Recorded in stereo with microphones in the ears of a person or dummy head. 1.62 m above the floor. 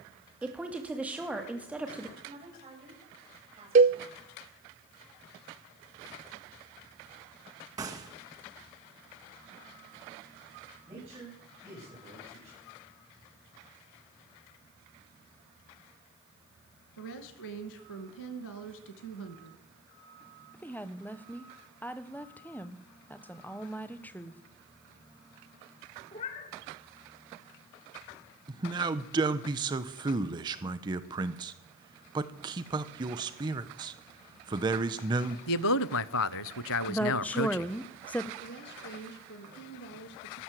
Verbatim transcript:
It pointed to the shore instead of to the... Nature is the real teacher. Arrest range from ten dollars to two hundred dollars. If he hadn't left me, I'd have left him. That's an almighty truth. Now don't be so foolish, my dear prince, but keep up your spirits, for there is no... The abode of my fathers, which I was but now approaching... Surely, so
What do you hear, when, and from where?
0.4 s a woman speaking: 5° right (ahead or behind), 2.5 m
2.2 s a woman speaking: 35° right (ahead or behind), 7 m
3.8 s a cowbell: 35° right (ahead or behind), 0.5 m
7.8 s a gunshot: 20° right (ahead or behind), 1.4 m
10.8 s a man speaking: 30° right (ahead or behind), 8.5 m
17.0 s a woman speaking: 75° left (ahead or behind), 1.4 m
20.5 s a woman speaking: 10° left (ahead or behind), 1.1 m
26.1 s a cat meowing: 35° left (ahead or behind), 1.4 m
28.5 s a man speaking: 25° right (ahead or behind), 1.0 m
35.5 s a man speaking: 70° left (ahead or behind), 0.6 m
36.9 s a woman speaking: 10° left (ahead or behind), 1.0 m
38.4 s a woman speaking: 65° left (ahead or behind), 2.5 m